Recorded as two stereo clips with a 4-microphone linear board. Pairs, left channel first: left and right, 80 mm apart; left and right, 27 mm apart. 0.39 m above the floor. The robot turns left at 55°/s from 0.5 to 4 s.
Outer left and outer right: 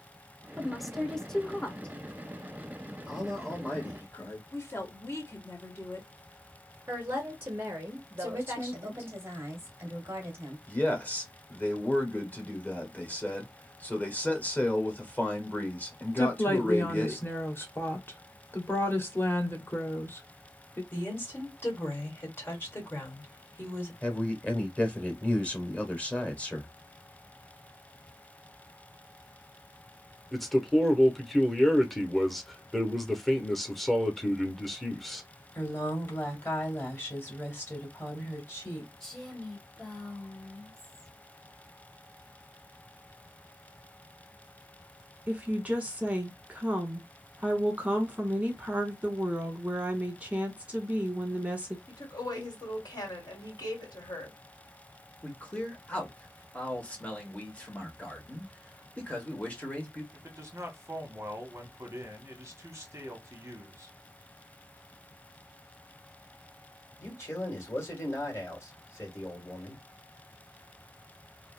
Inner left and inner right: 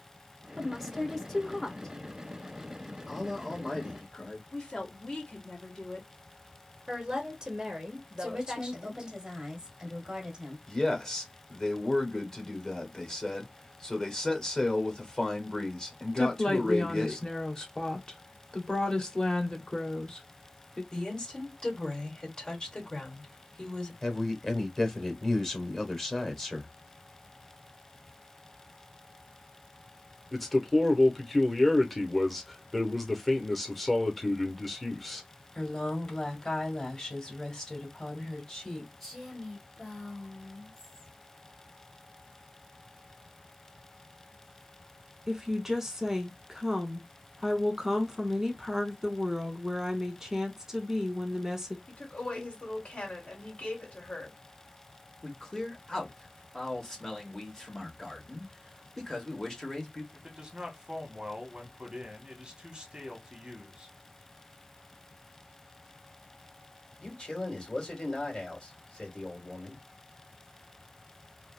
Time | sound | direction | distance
0.6 | a woman speaking | 5° right (ahead or behind) | 0.8 m
3.1 | a man speaking | 165° right | 1.6 m
4.5 | a woman speaking | 35° left (ahead or behind) | 1.6 m
6.9 | a woman speaking | 25° right (ahead or behind) | 0.9 m
8.2 | a woman speaking | 30° right (ahead or behind) | 1.4 m
10.7 | a man speaking | 20° left (ahead or behind) | 1.3 m
16.2 | a woman speaking | 30° left (ahead or behind) | 1.0 m
20.9 | a woman speaking | 30° left (ahead or behind) | 1.8 m
24.0 | a man speaking | 15° left (ahead or behind) | 1.1 m
30.3 | a man speaking | centre (ahead or behind) | 0.8 m
35.5 | a woman speaking | 30° left (ahead or behind) | 2 m
39.0 | a woman speaking | 10° left (ahead or behind) | 1.8 m
45.3 | a woman speaking | 15° right (ahead or behind) | 1.2 m
51.9 | a woman speaking | 60° left (ahead or behind) | 2.5 m
55.2 | a man speaking | 20° left (ahead or behind) | 1.4 m
60.1 | a man speaking | 30° right (ahead or behind) | 1.1 m
67.0 | a man speaking | 40° left (ahead or behind) | 2 m